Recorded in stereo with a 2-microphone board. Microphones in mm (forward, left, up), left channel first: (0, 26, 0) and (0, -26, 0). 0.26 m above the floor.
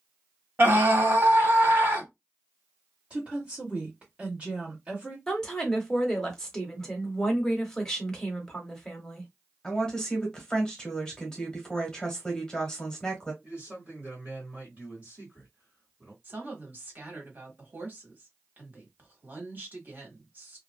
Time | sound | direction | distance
0.6 | a scream | 45° right (ahead or behind) | 1.8 m
3.1 | a woman speaking | 25° right (ahead or behind) | 1.1 m
5.3 | a woman speaking | 10° left (ahead or behind) | 1.0 m
9.6 | a woman speaking | 15° left (ahead or behind) | 1.5 m
13.4 | a man speaking | 35° right (ahead or behind) | 1.8 m
16.2 | a woman speaking | 35° right (ahead or behind) | 1.4 m